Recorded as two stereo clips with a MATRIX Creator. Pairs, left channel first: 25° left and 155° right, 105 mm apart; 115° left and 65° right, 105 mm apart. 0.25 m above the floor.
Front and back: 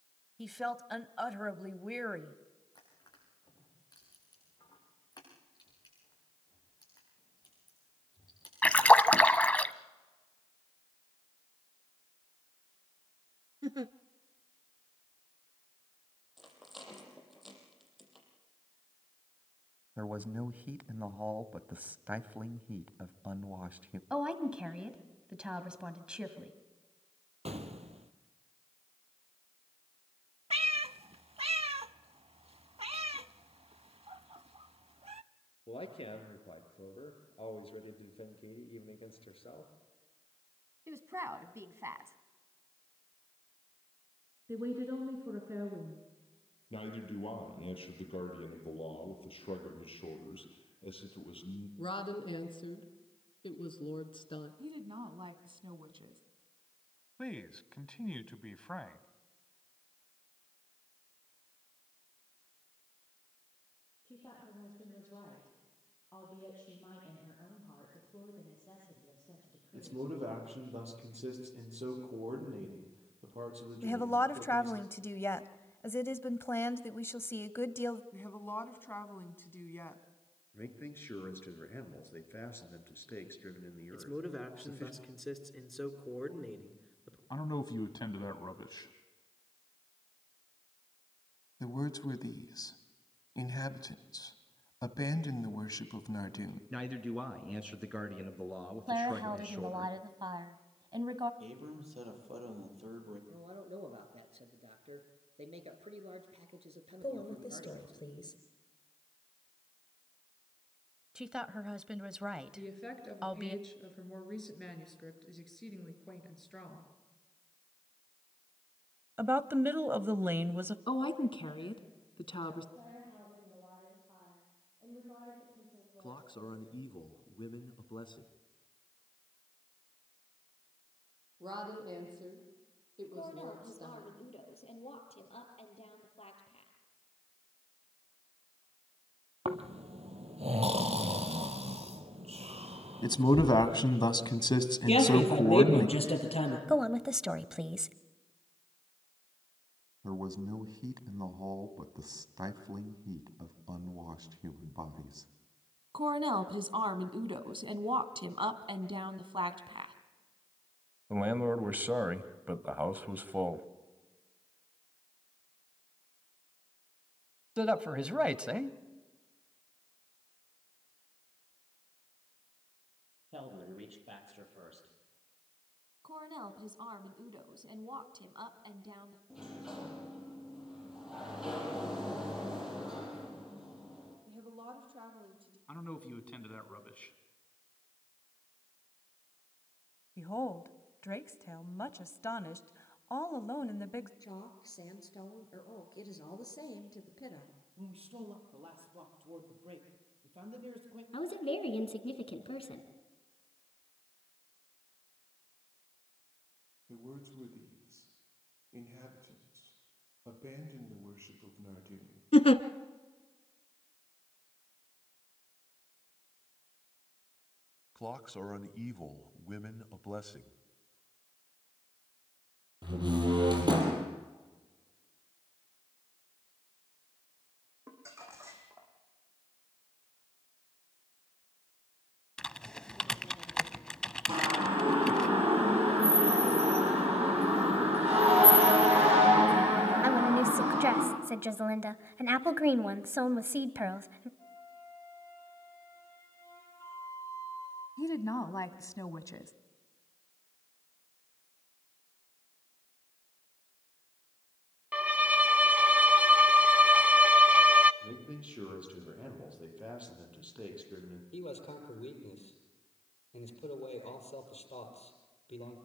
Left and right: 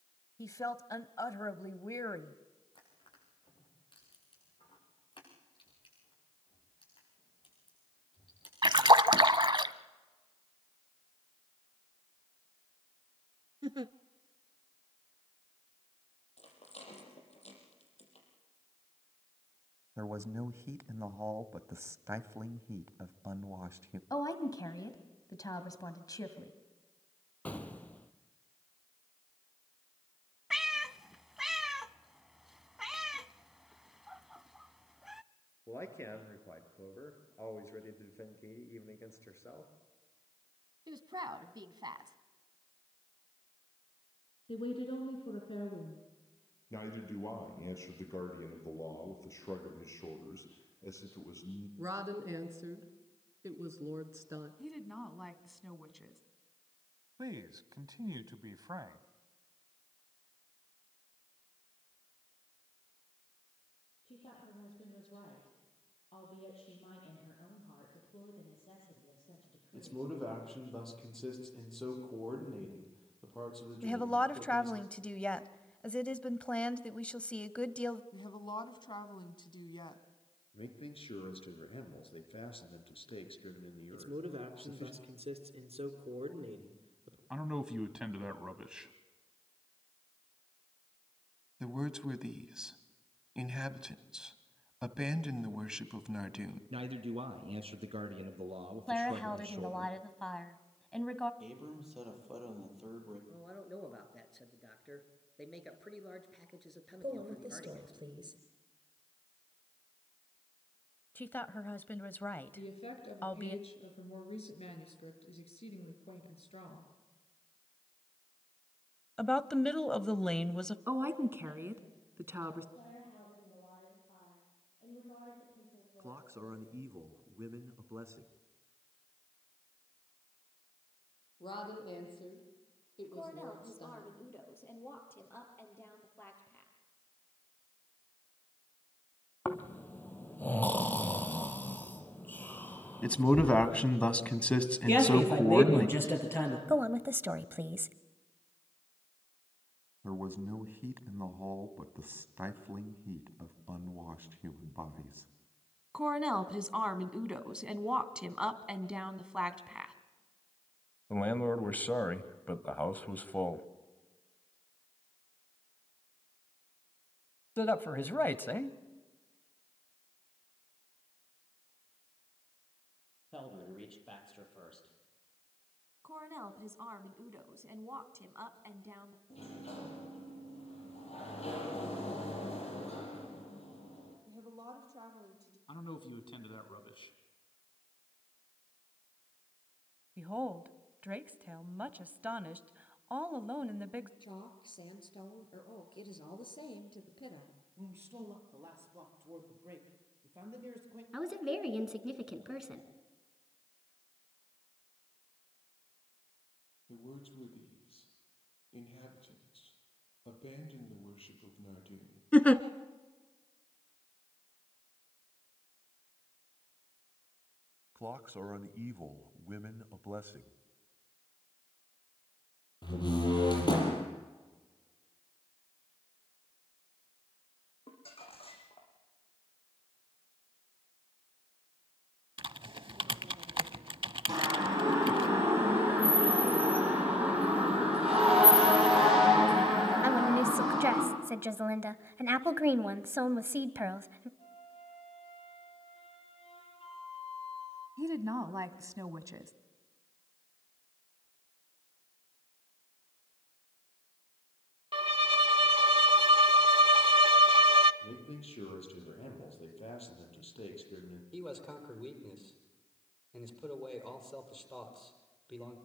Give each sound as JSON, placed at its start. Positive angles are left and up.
{"t": 0.4, "sound": "a woman speaking", "azimuth_deg": 115, "distance_m": 1.0}
{"t": 2.8, "sound": "crushing", "azimuth_deg": 75, "distance_m": 9.0}
{"t": 8.6, "sound": "a splash", "azimuth_deg": -50, "distance_m": 0.9}
{"t": 13.6, "sound": "a giggle", "azimuth_deg": -110, "distance_m": 0.6}
{"t": 16.4, "sound": "a rattle", "azimuth_deg": 115, "distance_m": 6.0}
{"t": 20.0, "sound": "a man speaking", "azimuth_deg": -100, "distance_m": 1.1}
{"t": 24.1, "sound": "a woman speaking", "azimuth_deg": 125, "distance_m": 1.8}
{"t": 27.4, "sound": "an explosion", "azimuth_deg": -170, "distance_m": 1.7}
{"t": 30.5, "sound": "a cat meowing", "azimuth_deg": -155, "distance_m": 0.5}
{"t": 35.7, "sound": "a man speaking", "azimuth_deg": 50, "distance_m": 4.5}
{"t": 40.9, "sound": "a woman speaking", "azimuth_deg": -100, "distance_m": 2.0}
{"t": 44.5, "sound": "a woman speaking", "azimuth_deg": 140, "distance_m": 3.5}
{"t": 46.7, "sound": "a man speaking", "azimuth_deg": 50, "distance_m": 5.5}
{"t": 51.8, "sound": "a woman speaking", "azimuth_deg": -5, "distance_m": 3.0}
{"t": 54.6, "sound": "a woman speaking", "azimuth_deg": -155, "distance_m": 2.0}
{"t": 57.2, "sound": "a man speaking", "azimuth_deg": -55, "distance_m": 1.1}
{"t": 64.0, "sound": "a woman speaking", "azimuth_deg": 95, "distance_m": 8.5}
{"t": 69.7, "sound": "a man speaking", "azimuth_deg": -160, "distance_m": 8.5}
{"t": 73.8, "sound": "a woman speaking", "azimuth_deg": 50, "distance_m": 1.0}
{"t": 78.1, "sound": "a woman speaking", "azimuth_deg": 90, "distance_m": 1.8}
{"t": 80.5, "sound": "a man speaking", "azimuth_deg": 90, "distance_m": 4.0}
{"t": 83.9, "sound": "a man speaking", "azimuth_deg": -65, "distance_m": 3.5}
{"t": 87.3, "sound": "a man speaking", "azimuth_deg": 10, "distance_m": 1.2}
{"t": 91.6, "sound": "a man speaking", "azimuth_deg": 10, "distance_m": 1.7}
{"t": 96.7, "sound": "a man speaking", "azimuth_deg": -75, "distance_m": 2.5}
{"t": 98.9, "sound": "a woman speaking", "azimuth_deg": -165, "distance_m": 1.7}
{"t": 101.4, "sound": "a man speaking", "azimuth_deg": -155, "distance_m": 6.5}
{"t": 103.3, "sound": "a man speaking", "azimuth_deg": -160, "distance_m": 4.0}
{"t": 107.0, "sound": "a woman speaking", "azimuth_deg": -25, "distance_m": 3.5}
{"t": 111.2, "sound": "a woman speaking", "azimuth_deg": 135, "distance_m": 0.9}
{"t": 112.5, "sound": "a woman speaking", "azimuth_deg": 110, "distance_m": 4.5}
{"t": 119.2, "sound": "a woman speaking", "azimuth_deg": -175, "distance_m": 0.9}
{"t": 120.9, "sound": "a woman speaking", "azimuth_deg": -5, "distance_m": 2.5}
{"t": 122.8, "sound": "a woman speaking", "azimuth_deg": 135, "distance_m": 10.0}
{"t": 126.0, "sound": "a man speaking", "azimuth_deg": -10, "distance_m": 2.5}
{"t": 131.4, "sound": "a woman speaking", "azimuth_deg": 155, "distance_m": 8.0}
{"t": 133.1, "sound": "a woman speaking", "azimuth_deg": 45, "distance_m": 6.5}
{"t": 139.4, "sound": "snoring", "azimuth_deg": -175, "distance_m": 1.9}
{"t": 143.0, "sound": "a man speaking", "azimuth_deg": 40, "distance_m": 2.0}
{"t": 144.9, "sound": "a man speaking", "azimuth_deg": 45, "distance_m": 6.0}
{"t": 146.7, "sound": "a woman speaking", "azimuth_deg": -85, "distance_m": 0.9}
{"t": 150.0, "sound": "a man speaking", "azimuth_deg": -130, "distance_m": 1.9}
{"t": 155.9, "sound": "a woman speaking", "azimuth_deg": -145, "distance_m": 2.0}
{"t": 161.1, "sound": "a man speaking", "azimuth_deg": 155, "distance_m": 1.3}
{"t": 167.6, "sound": "a man speaking", "azimuth_deg": 140, "distance_m": 1.1}
{"t": 173.3, "sound": "a man speaking", "azimuth_deg": -165, "distance_m": 7.0}
{"t": 176.0, "sound": "a woman speaking", "azimuth_deg": -130, "distance_m": 2.5}
{"t": 179.3, "sound": "a sliding door", "azimuth_deg": 120, "distance_m": 8.0}
{"t": 184.3, "sound": "a woman speaking", "azimuth_deg": -120, "distance_m": 5.5}
{"t": 185.7, "sound": "a man speaking", "azimuth_deg": 100, "distance_m": 2.5}
{"t": 190.2, "sound": "a woman speaking", "azimuth_deg": -10, "distance_m": 1.1}
{"t": 194.2, "sound": "a woman speaking", "azimuth_deg": 75, "distance_m": 4.0}
{"t": 197.8, "sound": "a man speaking", "azimuth_deg": -135, "distance_m": 7.0}
{"t": 201.1, "sound": "a woman speaking", "azimuth_deg": 15, "distance_m": 3.0}
{"t": 206.9, "sound": "a man speaking", "azimuth_deg": 140, "distance_m": 6.0}
{"t": 212.3, "sound": "a giggle", "azimuth_deg": 35, "distance_m": 1.2}
{"t": 217.9, "sound": "a man speaking", "azimuth_deg": -60, "distance_m": 1.0}
{"t": 222.8, "sound": "a door slam", "azimuth_deg": 160, "distance_m": 5.0}
{"t": 227.9, "sound": "crumpling", "azimuth_deg": 140, "distance_m": 6.0}
{"t": 232.4, "sound": "typing on a keyboard", "azimuth_deg": -60, "distance_m": 0.6}
{"t": 234.3, "sound": "a siren", "azimuth_deg": -120, "distance_m": 8.0}
{"t": 240.0, "sound": "a woman speaking", "azimuth_deg": -110, "distance_m": 1.1}
{"t": 244.4, "sound": "a flute", "azimuth_deg": 90, "distance_m": 7.0}
{"t": 248.0, "sound": "a woman speaking", "azimuth_deg": -20, "distance_m": 1.5}
{"t": 254.9, "sound": "a violin", "azimuth_deg": -85, "distance_m": 0.8}
{"t": 258.0, "sound": "a man speaking", "azimuth_deg": 125, "distance_m": 7.5}
{"t": 261.3, "sound": "a man speaking", "azimuth_deg": 30, "distance_m": 7.5}